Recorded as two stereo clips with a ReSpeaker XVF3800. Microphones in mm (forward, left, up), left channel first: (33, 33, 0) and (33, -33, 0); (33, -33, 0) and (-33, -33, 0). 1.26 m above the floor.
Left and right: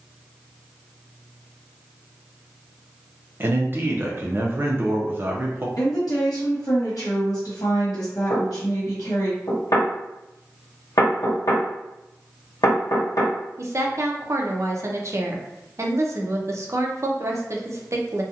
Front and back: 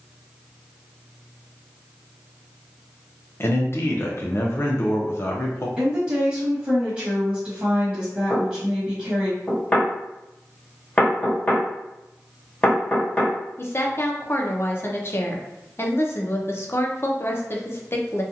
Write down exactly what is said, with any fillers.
And indeed, I could never endure without repulsion. In the days when furniture was defined as that which may be carried. He sat down cornerwise on a chair, and listened with a scornful thrust of his thick lips.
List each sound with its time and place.
3.4 s a man speaking: 40° right, 0.7 m
5.8 s a woman speaking: 110° left, 1.0 m
8.3 s knocking: 70° left, 1.0 m
13.6 s a woman speaking: 50° right, 0.6 m